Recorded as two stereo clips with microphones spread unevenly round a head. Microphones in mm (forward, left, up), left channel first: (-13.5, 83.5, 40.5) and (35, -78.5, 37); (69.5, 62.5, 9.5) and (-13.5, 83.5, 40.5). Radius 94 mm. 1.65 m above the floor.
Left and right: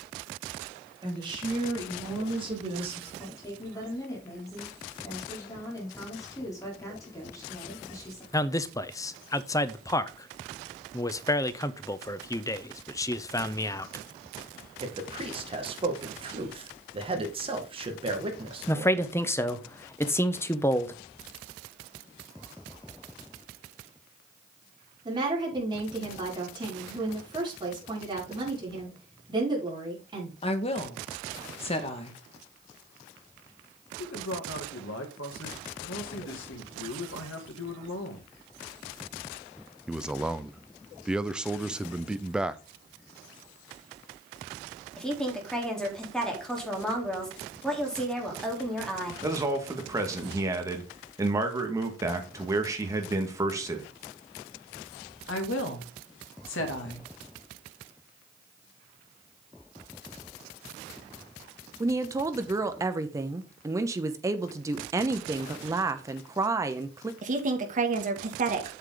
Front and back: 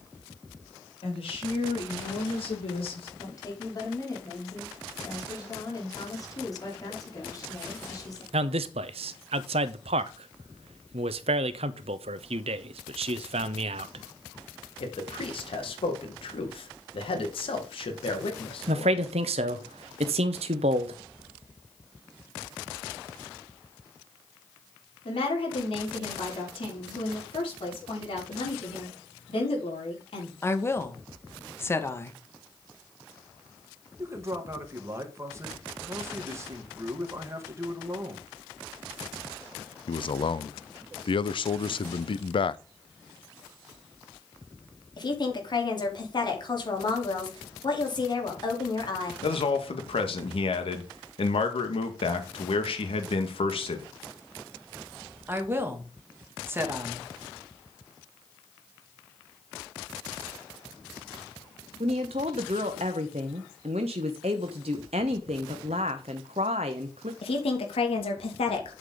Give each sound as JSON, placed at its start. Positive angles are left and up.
{"t": 1.0, "sound": "a woman speaking", "azimuth_deg": -10, "distance_m": 5.5}
{"t": 3.2, "sound": "a woman speaking", "azimuth_deg": 35, "distance_m": 3.5}
{"t": 8.3, "sound": "a man speaking", "azimuth_deg": 180, "distance_m": 0.6}
{"t": 14.8, "sound": "a man speaking", "azimuth_deg": -15, "distance_m": 2.0}
{"t": 18.7, "sound": "a man speaking", "azimuth_deg": -175, "distance_m": 0.8}
{"t": 25.1, "sound": "a woman speaking", "azimuth_deg": -10, "distance_m": 5.5}
{"t": 30.4, "sound": "a woman speaking", "azimuth_deg": 50, "distance_m": 1.7}
{"t": 34.0, "sound": "a man speaking", "azimuth_deg": 110, "distance_m": 2.5}
{"t": 39.9, "sound": "a man speaking", "azimuth_deg": 15, "distance_m": 0.6}
{"t": 45.0, "sound": "a woman speaking", "azimuth_deg": 20, "distance_m": 3.5}
{"t": 49.2, "sound": "a man speaking", "azimuth_deg": 0, "distance_m": 1.9}
{"t": 55.3, "sound": "a woman speaking", "azimuth_deg": 105, "distance_m": 2.5}
{"t": 61.8, "sound": "a woman speaking", "azimuth_deg": -145, "distance_m": 0.8}
{"t": 67.2, "sound": "a woman speaking", "azimuth_deg": -30, "distance_m": 2.5}